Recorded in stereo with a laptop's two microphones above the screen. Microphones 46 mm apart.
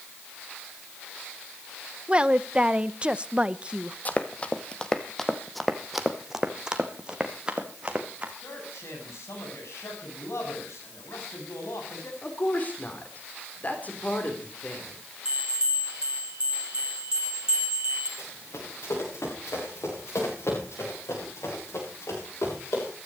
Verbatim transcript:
Well, if that ain't just like you. Search him, some of your sharky lovers, and the rest of you will off and get... Of course not. That's a part of the thing.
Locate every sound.
2.1 s a woman speaking: 25° right (ahead or behind), 0.6 m
4.0 s running footsteps: 35° left (ahead or behind), 1.4 m; by 8.3 s 30° right (ahead or behind), 3 m
8.4 s a man speaking: 85° left, 7.5 m
12.2 s a woman speaking: 40° left (ahead or behind), 3.5 m
15.2 s a bell: 20° right (ahead or behind), 7.5 m
18.2 s running footsteps: 80° left, 8.5 m; by 22.9 s 85° left, 11.5 m